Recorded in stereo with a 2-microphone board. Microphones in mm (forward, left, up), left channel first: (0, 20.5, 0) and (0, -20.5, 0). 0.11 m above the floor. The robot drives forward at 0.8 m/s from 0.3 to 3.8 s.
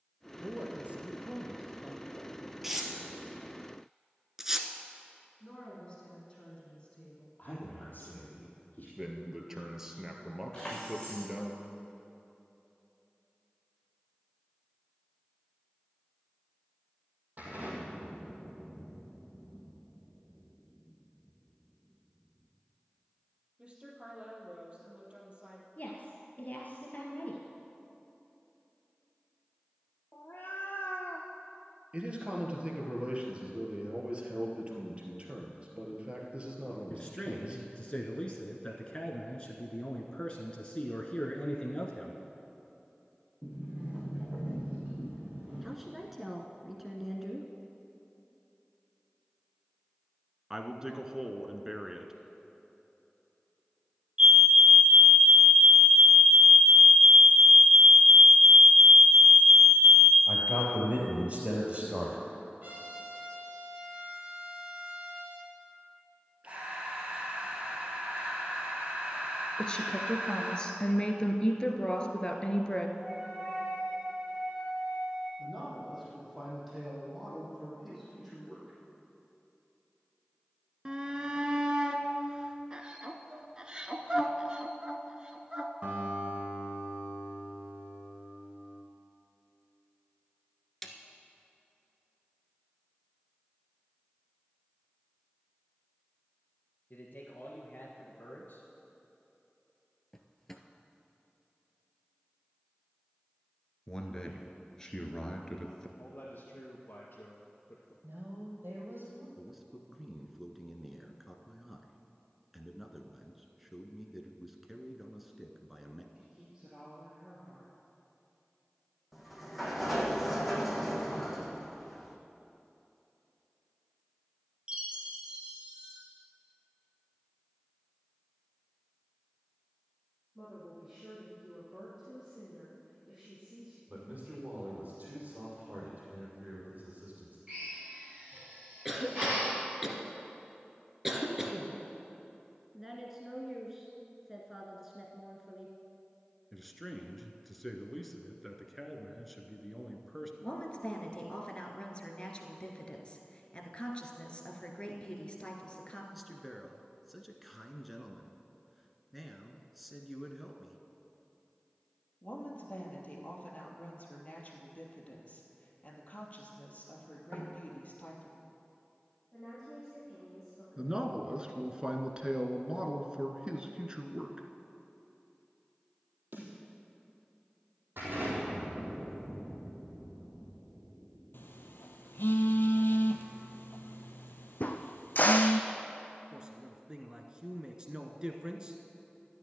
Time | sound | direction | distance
0.4 | a man speaking | 45° right (ahead or behind) | 1.6 m
2.6 | tearing paper | 5° right (ahead or behind) | 1.6 m
5.4 | a woman speaking | 25° left (ahead or behind) | 5 m
7.4 | a woman speaking | 30° left (ahead or behind) | 3 m
9.0 | a man speaking | 10° right (ahead or behind) | 1.7 m
10.5 | keys jangling | 20° left (ahead or behind) | 5 m
17.4 | an explosion | 45° right (ahead or behind) | 3 m
23.6 | a woman speaking | 30° right (ahead or behind) | 3.5 m
25.8 | a woman speaking | 45° left (ahead or behind) | 2 m
30.1 | a cat meowing | 65° left (ahead or behind) | 1.5 m
31.9 | a man speaking | 30° right (ahead or behind) | 2.5 m
36.9 | a man speaking | 30° left (ahead or behind) | 1.3 m
43.4 | a sliding door | 40° right (ahead or behind) | 4 m
45.6 | a woman speaking | 5° right (ahead or behind) | 1.3 m
50.5 | a man speaking | 15° right (ahead or behind) | 1.0 m
54.2 | a fire alarm | 20° right (ahead or behind) | 2 m
60.3 | a man speaking | 30° right (ahead or behind) | 3.5 m
62.6 | a trumpet | 50° right (ahead or behind) | 3.5 m
66.4 | breathing | 35° right (ahead or behind) | 2.5 m
69.6 | a woman speaking | 25° left (ahead or behind) | 1.5 m
73.0 | a flute | 20° right (ahead or behind) | 6 m
75.4 | a man speaking | 5° right (ahead or behind) | 5 m
80.8 | a shout | 20° right (ahead or behind) | 1.2 m
85.8 | a guitar | 25° right (ahead or behind) | 3 m
90.8 | a snare drum | 10° left (ahead or behind) | 1.2 m
96.9 | a man speaking | 45° left (ahead or behind) | 2.0 m
100.1 | a drawer | 10° left (ahead or behind) | 1.0 m
103.9 | a man speaking | 15° left (ahead or behind) | 1.6 m
106.0 | a man speaking | 50° left (ahead or behind) | 2 m
108.0 | a woman speaking | 70° right (ahead or behind) | 4 m
109.4 | a man speaking | 5° right (ahead or behind) | 1.3 m
116.2 | a woman speaking | 15° right (ahead or behind) | 2.5 m
119.1 | a sliding door | centre (ahead or behind) | 1.8 m
124.7 | a chime | 30° right (ahead or behind) | 2.5 m
130.3 | a woman speaking | 10° right (ahead or behind) | 4 m
133.9 | a man speaking | 45° right (ahead or behind) | 5 m
137.5 | a drill | 25° right (ahead or behind) | 5.5 m
138.8 | a cough | 5° right (ahead or behind) | 2.0 m
142.7 | a woman speaking | 10° right (ahead or behind) | 1.4 m
146.5 | a man speaking | 5° left (ahead or behind) | 1.3 m
150.4 | a woman speaking | 30° left (ahead or behind) | 1.7 m
156.1 | a man speaking | centre (ahead or behind) | 1.2 m
162.2 | a woman speaking | 35° left (ahead or behind) | 2.5 m
167.3 | knocking | 40° right (ahead or behind) | 3.5 m
169.3 | a woman speaking | centre (ahead or behind) | 5.5 m
170.8 | a man speaking | 25° right (ahead or behind) | 1.1 m
176.3 | a snare drum | 60° right (ahead or behind) | 4 m
178.0 | an explosion | 65° right (ahead or behind) | 4 m
181.3 | a phone buzzing | 70° left (ahead or behind) | 0.9 m
184.6 | a crack | 45° left (ahead or behind) | 0.9 m
186.3 | a man speaking | 25° right (ahead or behind) | 1.2 m